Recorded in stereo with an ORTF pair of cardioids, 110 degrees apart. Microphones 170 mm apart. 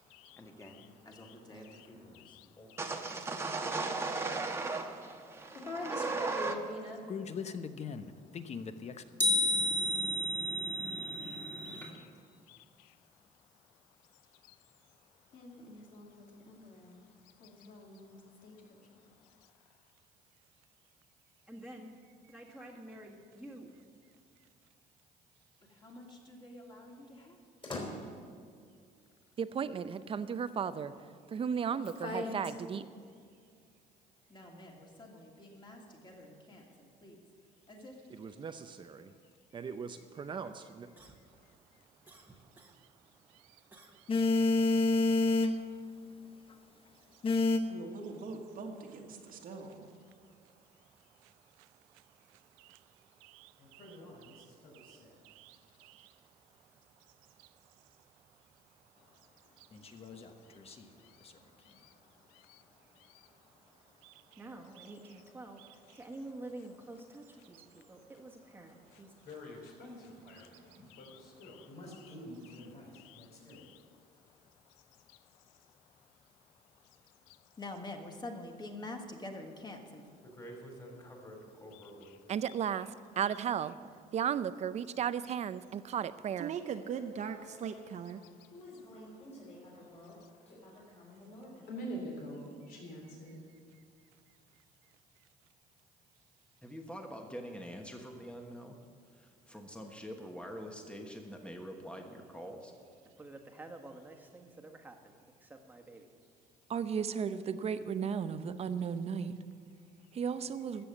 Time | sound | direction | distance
0.4 | a man speaking | 15° left | 1.4 m
2.8 | sawing | 15° right | 1.0 m
5.5 | a woman speaking | 40° left | 2.5 m
7.1 | a man speaking | 40° left | 0.8 m
9.2 | a chime | 15° left | 2.5 m
15.3 | a woman speaking | 55° left | 2.5 m
21.5 | a woman speaking | 5° left | 1.8 m
25.6 | a woman speaking | 30° left | 2.5 m
27.6 | a door slam | 30° left | 3.5 m
29.4 | a woman speaking | 35° right | 0.6 m
31.9 | a woman speaking | 35° left | 2.5 m
34.3 | a woman speaking | 30° left | 2.5 m
38.1 | a man speaking | 30° right | 0.6 m
41.0 | a cough | 10° right | 1.2 m
44.1 | a phone buzzing | 35° left | 0.7 m
47.7 | a woman speaking | 60° right | 1.6 m
53.6 | a man speaking | 65° left | 5 m
59.7 | a man speaking | 40° left | 1.3 m
64.4 | a woman speaking | 10° right | 1.5 m
69.2 | a man speaking | 65° left | 4 m
71.7 | a man speaking | 40° left | 5.5 m
77.6 | a woman speaking | 25° left | 1.4 m
80.2 | a man speaking | 25° left | 3.5 m
82.3 | a woman speaking | 40° right | 0.5 m
86.4 | a woman speaking | 45° right | 0.6 m
88.5 | a woman speaking | 40° left | 4 m
91.7 | a woman speaking | 65° left | 3.5 m
96.6 | a man speaking | 5° left | 1.3 m
103.0 | a man speaking | 10° right | 1.5 m
106.7 | a woman speaking | 40° right | 0.7 m